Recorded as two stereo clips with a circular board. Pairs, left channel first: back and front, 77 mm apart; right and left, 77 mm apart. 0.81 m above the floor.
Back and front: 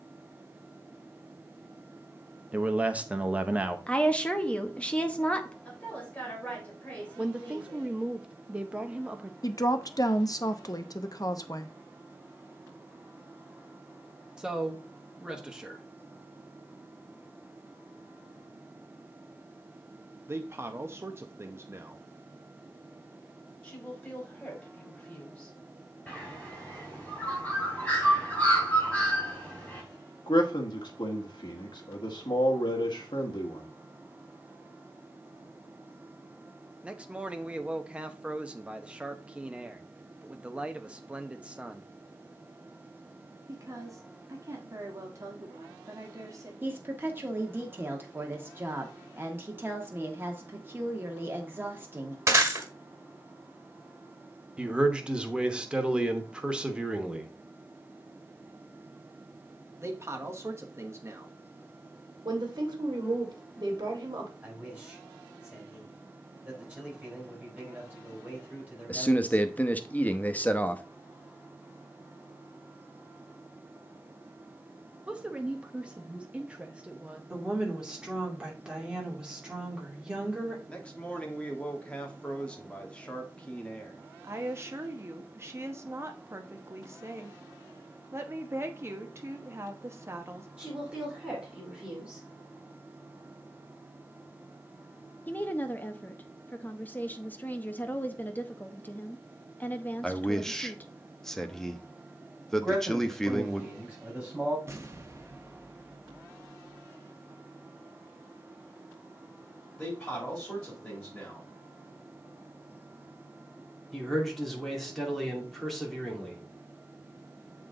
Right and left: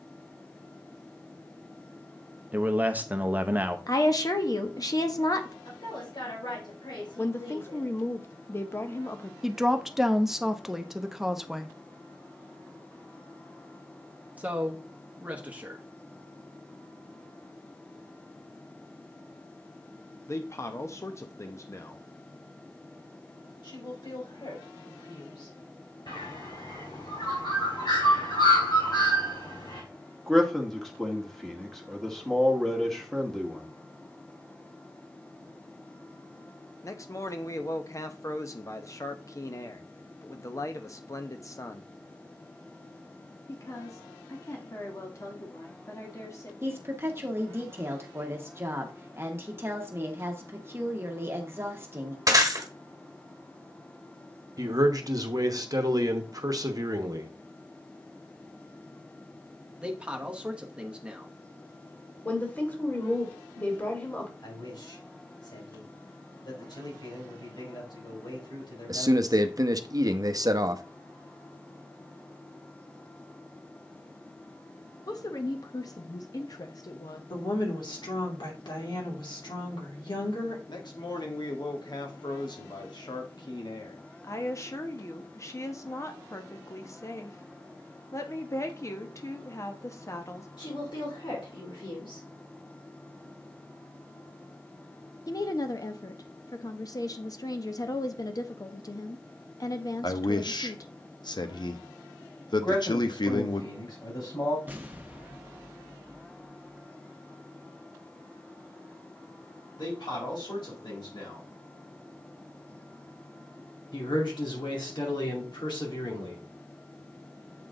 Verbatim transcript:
It were less than eleven hours. I assure you, she is not. A fellow's got a right to praise. When the things were removed, they brought him up. He dropped down softly to the causeway. So, rest assured. They pot all sorts of things now. She will feel hurt if you refuse. Griffins, explained the phoenix, are the small, reddish, friendly one. Next morning we awoke half frozen by the sharp, keen air, but with the light of a splendid sun. Because I can't very well tell you why, but I dare say. He's perpetually detailed for this job, and he tells me it has peculiarly exhausting. He urged his way steadily and perseveringly. They pot all sorts of things now. When the things were removed, they brought him up. I wish, said he, that the chili feeling would be big enough to go way through to their. As soon as they had finished eating, they set off. Was there any person whose interest it was? The woman was strong, but Diana was stronger, younger. Next morning we awoke half frozen by the sharp, keen air. I assure you, she is not perfectly safe. Let me beg you to have the saddles. She will feel hurt if you refuse. He made another effort, for conversation with strangers had always been a difficulty to him, and advanced I toward wish, the seat. Said he, that the chilly feeling would... Are the small... They pot all sorts of things now. He urged his way steadily and perseveringly.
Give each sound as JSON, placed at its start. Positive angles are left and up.
{"t": 2.5, "sound": "a man speaking", "azimuth_deg": 50, "distance_m": 0.7}
{"t": 3.9, "sound": "a woman speaking", "azimuth_deg": -110, "distance_m": 0.9}
{"t": 5.7, "sound": "a woman speaking", "azimuth_deg": -110, "distance_m": 3.0}
{"t": 7.2, "sound": "a woman speaking", "azimuth_deg": -60, "distance_m": 0.7}
{"t": 9.4, "sound": "a woman speaking", "azimuth_deg": 175, "distance_m": 0.7}
{"t": 14.4, "sound": "a man speaking", "azimuth_deg": 65, "distance_m": 0.9}
{"t": 20.3, "sound": "a man speaking", "azimuth_deg": -45, "distance_m": 0.6}
{"t": 23.6, "sound": "a woman speaking", "azimuth_deg": -100, "distance_m": 4.5}
{"t": 26.1, "sound": "a bird", "azimuth_deg": -105, "distance_m": 4.5}
{"t": 30.3, "sound": "a man speaking", "azimuth_deg": -175, "distance_m": 1.6}
{"t": 36.8, "sound": "a man speaking", "azimuth_deg": -65, "distance_m": 0.8}
{"t": 43.5, "sound": "a woman speaking", "azimuth_deg": -45, "distance_m": 1.6}
{"t": 46.6, "sound": "a woman speaking", "azimuth_deg": 50, "distance_m": 1.1}
{"t": 52.3, "sound": "breaking glass", "azimuth_deg": 50, "distance_m": 1.3}
{"t": 54.6, "sound": "a man speaking", "azimuth_deg": 75, "distance_m": 1.0}
{"t": 59.8, "sound": "a man speaking", "azimuth_deg": 25, "distance_m": 1.1}
{"t": 62.2, "sound": "a woman speaking", "azimuth_deg": -30, "distance_m": 1.7}
{"t": 64.4, "sound": "a man speaking", "azimuth_deg": -75, "distance_m": 5.0}
{"t": 68.9, "sound": "a man speaking", "azimuth_deg": 115, "distance_m": 0.6}
{"t": 75.1, "sound": "a woman speaking", "azimuth_deg": -70, "distance_m": 0.7}
{"t": 77.3, "sound": "a woman speaking", "azimuth_deg": -75, "distance_m": 2.5}
{"t": 80.7, "sound": "a man speaking", "azimuth_deg": -105, "distance_m": 1.6}
{"t": 84.2, "sound": "a woman speaking", "azimuth_deg": -50, "distance_m": 1.0}
{"t": 90.6, "sound": "a woman speaking", "azimuth_deg": -75, "distance_m": 2.5}
{"t": 95.3, "sound": "a woman speaking", "azimuth_deg": -115, "distance_m": 0.7}
{"t": 100.0, "sound": "a man speaking", "azimuth_deg": -95, "distance_m": 0.8}
{"t": 102.6, "sound": "a man speaking", "azimuth_deg": -75, "distance_m": 5.0}
{"t": 104.7, "sound": "an explosion", "azimuth_deg": 35, "distance_m": 0.9}
{"t": 109.8, "sound": "a man speaking", "azimuth_deg": -100, "distance_m": 4.0}
{"t": 113.9, "sound": "a man speaking", "azimuth_deg": -90, "distance_m": 2.5}